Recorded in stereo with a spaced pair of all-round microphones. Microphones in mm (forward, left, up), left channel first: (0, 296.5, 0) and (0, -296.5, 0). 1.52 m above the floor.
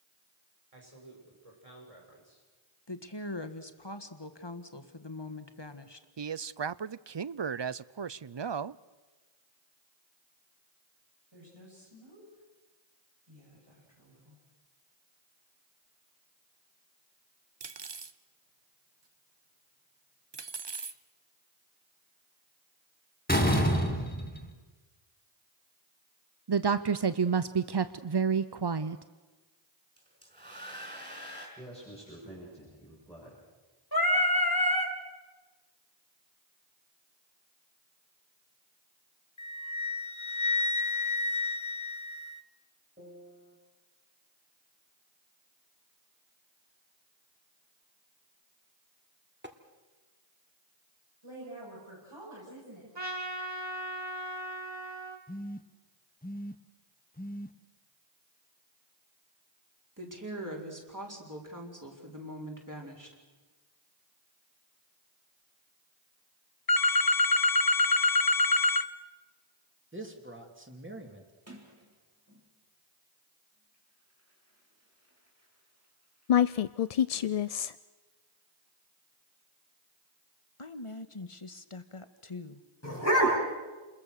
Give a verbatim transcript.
I salute with profound reverence. The terror of his possible counsel for the moment vanished. He is Scrapper the Kingbird, as of course you know. There's no smoke? He added after a little. The doctor said you must be kept very quiet. Yes, Mister Pennington, he replied. Late hour for callers, isn't it? The terror of his possible counsel for the moment vanished. This brought some merriment. My fate will teach you this. I imagine she's stuck up too.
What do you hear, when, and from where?
0.7 s a man speaking: 70° right (ahead or behind), 7 m
2.9 s a woman speaking: 45° left (ahead or behind), 1.5 m
6.2 s a man speaking: 45° right (ahead or behind), 0.6 m
11.3 s a woman speaking: 45° right (ahead or behind), 9.5 m
17.6 s cutlery clinking: 45° right (ahead or behind), 0.8 m
23.3 s a door slam: 15° left (ahead or behind), 3 m
26.5 s a woman speaking: 45° right (ahead or behind), 0.6 m
30.0 s a hair dryer: 15° right (ahead or behind), 5.5 m
31.6 s a man speaking: centre (ahead or behind), 7 m
33.9 s singing: 35° left (ahead or behind), 2.5 m
39.4 s a flute: 50° left (ahead or behind), 0.9 m
43.0 s a piano: 15° right (ahead or behind), 6.5 m
49.4 s tapping: 20° right (ahead or behind), 1.8 m
51.2 s a woman speaking: 45° right (ahead or behind), 8.5 m
53.0 s a trumpet: 45° right (ahead or behind), 2.5 m
55.3 s a phone buzzing: 15° left (ahead or behind), 1.1 m
60.0 s a woman speaking: 30° right (ahead or behind), 4.5 m
66.7 s a phone ringing: 40° left (ahead or behind), 0.7 m
69.9 s a man speaking: 20° right (ahead or behind), 3 m
71.5 s a sliding door: 25° right (ahead or behind), 4 m
76.3 s a woman speaking: 75° left (ahead or behind), 0.5 m
80.6 s a woman speaking: 55° left (ahead or behind), 1.2 m
82.8 s a dog barking: 25° left (ahead or behind), 7 m